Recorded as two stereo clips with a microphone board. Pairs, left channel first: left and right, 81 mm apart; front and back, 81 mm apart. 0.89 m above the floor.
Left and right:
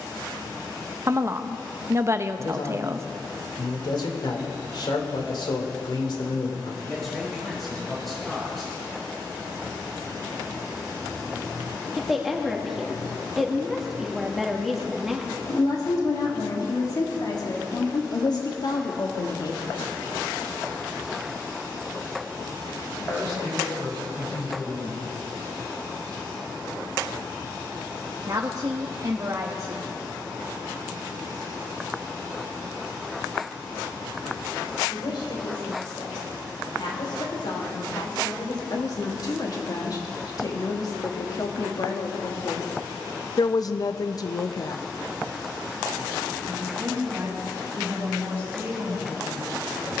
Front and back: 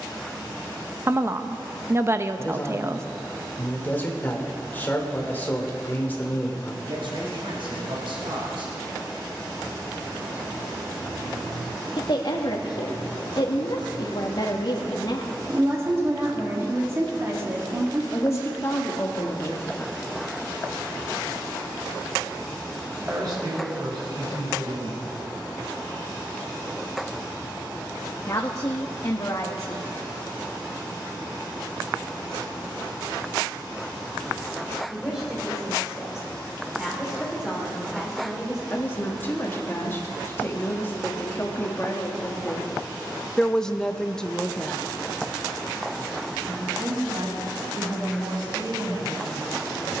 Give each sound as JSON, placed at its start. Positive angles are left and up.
{"t": 1.1, "sound": "a woman speaking", "azimuth_deg": -135, "distance_m": 0.7}
{"t": 2.4, "sound": "a man speaking", "azimuth_deg": 65, "distance_m": 2.5}
{"t": 6.8, "sound": "a man speaking", "azimuth_deg": 180, "distance_m": 4.5}
{"t": 12.0, "sound": "a woman speaking", "azimuth_deg": -5, "distance_m": 1.7}
{"t": 15.5, "sound": "a woman speaking", "azimuth_deg": 125, "distance_m": 1.9}
{"t": 18.1, "sound": "a woman speaking", "azimuth_deg": 55, "distance_m": 1.2}
{"t": 23.0, "sound": "a man speaking", "azimuth_deg": 140, "distance_m": 4.5}
{"t": 28.3, "sound": "a woman speaking", "azimuth_deg": -45, "distance_m": 0.9}
{"t": 34.9, "sound": "a woman speaking", "azimuth_deg": 100, "distance_m": 3.5}
{"t": 38.7, "sound": "a woman speaking", "azimuth_deg": 60, "distance_m": 2.0}
{"t": 43.4, "sound": "a woman speaking", "azimuth_deg": 80, "distance_m": 0.5}
{"t": 46.4, "sound": "a woman speaking", "azimuth_deg": -150, "distance_m": 5.5}